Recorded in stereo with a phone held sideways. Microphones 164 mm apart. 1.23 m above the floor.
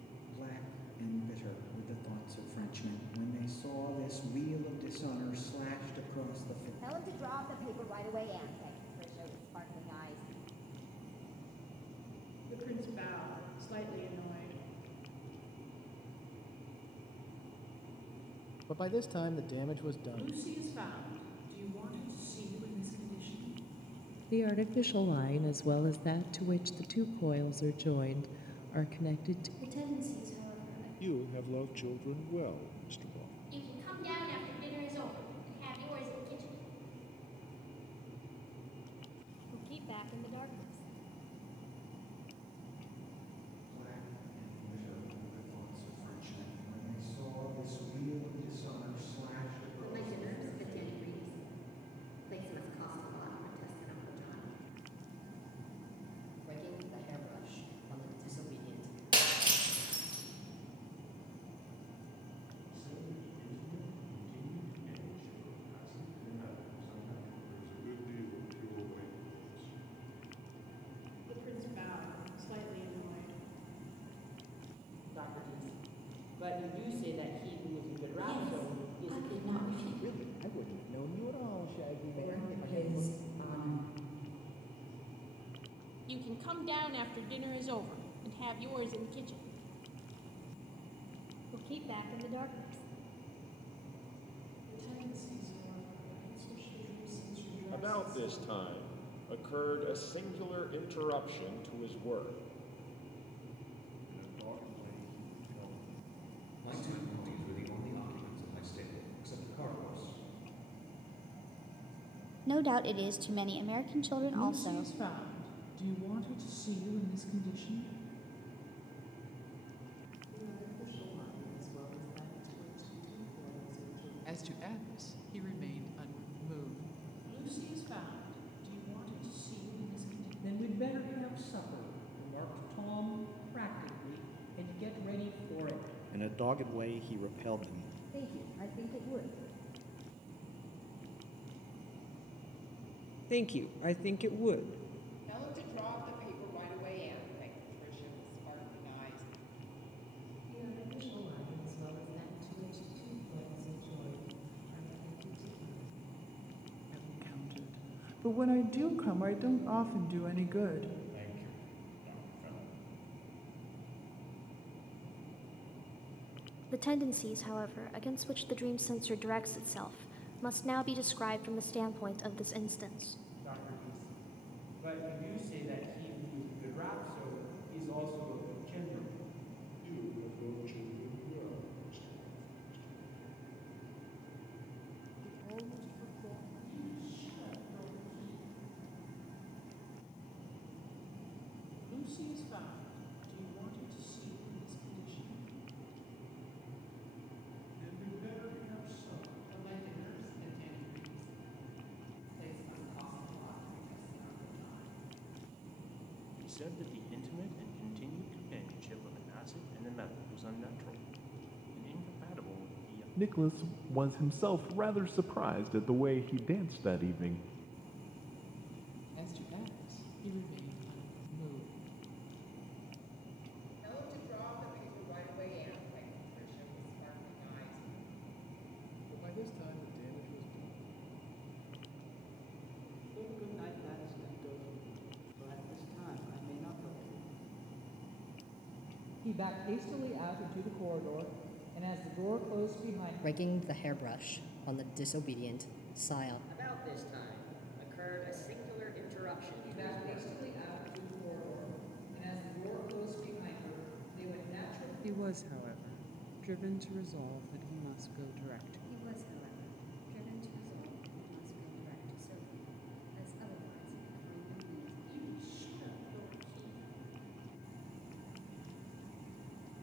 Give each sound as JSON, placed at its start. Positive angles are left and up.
{"t": 0.3, "sound": "a man speaking", "side_deg": 65, "distance_m": 1.8}
{"t": 6.8, "sound": "a woman speaking", "side_deg": -15, "distance_m": 1.3}
{"t": 12.5, "sound": "a woman speaking", "side_deg": 80, "distance_m": 3.0}
{"t": 18.7, "sound": "a man speaking", "side_deg": 30, "distance_m": 0.7}
{"t": 20.0, "sound": "a woman speaking", "side_deg": -10, "distance_m": 4.5}
{"t": 24.3, "sound": "a woman speaking", "side_deg": 65, "distance_m": 0.6}
{"t": 29.6, "sound": "a woman speaking", "side_deg": -55, "distance_m": 3.0}
{"t": 31.0, "sound": "a man speaking", "side_deg": 50, "distance_m": 0.6}
{"t": 33.5, "sound": "a woman speaking", "side_deg": -70, "distance_m": 6.5}
{"t": 39.5, "sound": "a woman speaking", "side_deg": 35, "distance_m": 1.4}
{"t": 43.6, "sound": "a man speaking", "side_deg": -60, "distance_m": 8.0}
{"t": 49.8, "sound": "a woman speaking", "side_deg": 85, "distance_m": 4.5}
{"t": 56.5, "sound": "a man speaking", "side_deg": -40, "distance_m": 5.5}
{"t": 59.1, "sound": "breaking glass", "side_deg": -25, "distance_m": 5.5}
{"t": 62.7, "sound": "a man speaking", "side_deg": -5, "distance_m": 9.0}
{"t": 67.5, "sound": "a man speaking", "side_deg": 85, "distance_m": 2.5}
{"t": 71.2, "sound": "a woman speaking", "side_deg": -50, "distance_m": 4.5}
{"t": 75.2, "sound": "a man speaking", "side_deg": -35, "distance_m": 4.5}
{"t": 78.2, "sound": "a woman speaking", "side_deg": -35, "distance_m": 4.5}
{"t": 80.0, "sound": "a man speaking", "side_deg": 50, "distance_m": 1.1}
{"t": 82.2, "sound": "a woman speaking", "side_deg": 65, "distance_m": 4.0}
{"t": 86.1, "sound": "a woman speaking", "side_deg": -30, "distance_m": 1.6}
{"t": 91.5, "sound": "a woman speaking", "side_deg": -35, "distance_m": 2.5}
{"t": 94.7, "sound": "a woman speaking", "side_deg": -35, "distance_m": 9.5}
{"t": 97.7, "sound": "a man speaking", "side_deg": 35, "distance_m": 1.9}
{"t": 104.1, "sound": "a man speaking", "side_deg": -70, "distance_m": 3.0}
{"t": 106.6, "sound": "a man speaking", "side_deg": 80, "distance_m": 4.5}
{"t": 112.5, "sound": "a woman speaking", "side_deg": -30, "distance_m": 0.8}
{"t": 114.2, "sound": "a woman speaking", "side_deg": 20, "distance_m": 1.5}
{"t": 120.3, "sound": "a woman speaking", "side_deg": 15, "distance_m": 4.0}
{"t": 124.2, "sound": "a woman speaking", "side_deg": 0, "distance_m": 2.0}
{"t": 127.2, "sound": "a woman speaking", "side_deg": -30, "distance_m": 5.0}
{"t": 130.4, "sound": "a man speaking", "side_deg": 80, "distance_m": 1.8}
{"t": 136.1, "sound": "a man speaking", "side_deg": -50, "distance_m": 0.8}
{"t": 138.1, "sound": "a woman speaking", "side_deg": 15, "distance_m": 2.0}
{"t": 143.3, "sound": "a woman speaking", "side_deg": 45, "distance_m": 0.6}
{"t": 145.3, "sound": "a woman speaking", "side_deg": 50, "distance_m": 3.0}
{"t": 150.5, "sound": "a woman speaking", "side_deg": -65, "distance_m": 10.0}
{"t": 156.9, "sound": "a woman speaking", "side_deg": -15, "distance_m": 1.7}
{"t": 161.1, "sound": "a man speaking", "side_deg": -65, "distance_m": 5.0}
{"t": 166.7, "sound": "a woman speaking", "side_deg": 10, "distance_m": 0.8}
{"t": 173.4, "sound": "a man speaking", "side_deg": -60, "distance_m": 6.0}
{"t": 179.8, "sound": "a man speaking", "side_deg": 50, "distance_m": 4.5}
{"t": 185.2, "sound": "a woman speaking", "side_deg": 0, "distance_m": 1.9}
{"t": 186.6, "sound": "a woman speaking", "side_deg": 0, "distance_m": 8.0}
{"t": 191.7, "sound": "a woman speaking", "side_deg": 25, "distance_m": 3.0}
{"t": 197.8, "sound": "a man speaking", "side_deg": -85, "distance_m": 7.5}
{"t": 199.5, "sound": "a woman speaking", "side_deg": 45, "distance_m": 8.0}
{"t": 206.4, "sound": "a man speaking", "side_deg": -5, "distance_m": 2.0}
{"t": 213.2, "sound": "a man speaking", "side_deg": -10, "distance_m": 0.5}
{"t": 219.2, "sound": "a woman speaking", "side_deg": 35, "distance_m": 1.7}
{"t": 223.8, "sound": "a woman speaking", "side_deg": 85, "distance_m": 7.0}
{"t": 229.1, "sound": "a man speaking", "side_deg": 75, "distance_m": 1.8}
{"t": 233.2, "sound": "a man speaking", "side_deg": -5, "distance_m": 5.0}
{"t": 239.2, "sound": "a woman speaking", "side_deg": -40, "distance_m": 1.5}
{"t": 243.2, "sound": "a man speaking", "side_deg": 55, "distance_m": 0.9}
{"t": 246.5, "sound": "a man speaking", "side_deg": -75, "distance_m": 3.0}
{"t": 249.6, "sound": "a woman speaking", "side_deg": 60, "distance_m": 4.5}
{"t": 255.0, "sound": "a woman speaking", "side_deg": -70, "distance_m": 0.9}
{"t": 258.9, "sound": "a woman speaking", "side_deg": -70, "distance_m": 3.0}
{"t": 265.1, "sound": "a woman speaking", "side_deg": -80, "distance_m": 4.5}